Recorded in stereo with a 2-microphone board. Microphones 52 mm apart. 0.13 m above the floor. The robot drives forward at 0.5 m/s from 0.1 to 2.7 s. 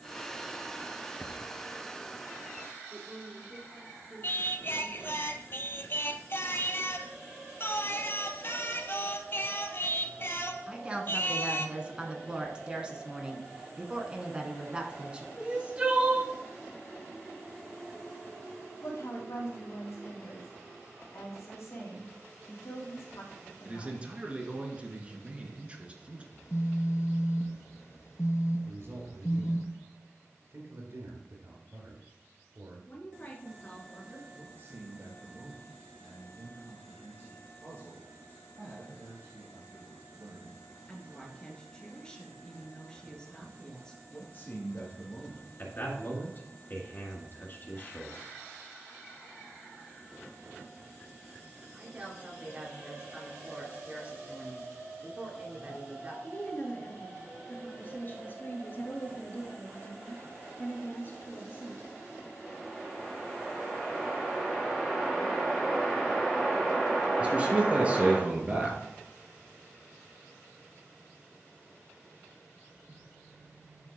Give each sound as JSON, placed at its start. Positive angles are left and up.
{"t": 1.2, "sound": "a drawer", "side_deg": 15, "distance_m": 1.2}
{"t": 2.9, "sound": "a woman speaking", "side_deg": -40, "distance_m": 3.0}
{"t": 4.2, "sound": "singing", "side_deg": 45, "distance_m": 0.6}
{"t": 10.7, "sound": "a woman speaking", "side_deg": -20, "distance_m": 1.1}
{"t": 15.4, "sound": "crying", "side_deg": -25, "distance_m": 1.4}
{"t": 18.8, "sound": "a woman speaking", "side_deg": 75, "distance_m": 3.5}
{"t": 23.6, "sound": "a man speaking", "side_deg": -25, "distance_m": 1.5}
{"t": 26.3, "sound": "a phone buzzing", "side_deg": 60, "distance_m": 0.8}
{"t": 28.6, "sound": "a man speaking", "side_deg": -55, "distance_m": 3.0}
{"t": 32.9, "sound": "a woman speaking", "side_deg": 40, "distance_m": 1.5}
{"t": 34.3, "sound": "a man speaking", "side_deg": -50, "distance_m": 2.5}
{"t": 40.9, "sound": "a woman speaking", "side_deg": 15, "distance_m": 1.9}
{"t": 44.1, "sound": "a man speaking", "side_deg": 40, "distance_m": 2.5}
{"t": 45.6, "sound": "a man speaking", "side_deg": 40, "distance_m": 1.9}
{"t": 51.7, "sound": "a woman speaking", "side_deg": -30, "distance_m": 2.0}
{"t": 56.2, "sound": "a woman speaking", "side_deg": 40, "distance_m": 2.0}
{"t": 62.4, "sound": "a whoosh", "side_deg": -5, "distance_m": 2.5}
{"t": 67.2, "sound": "a man speaking", "side_deg": -25, "distance_m": 1.9}
{"t": 72.7, "sound": "a phone buzzing", "side_deg": -30, "distance_m": 1.0}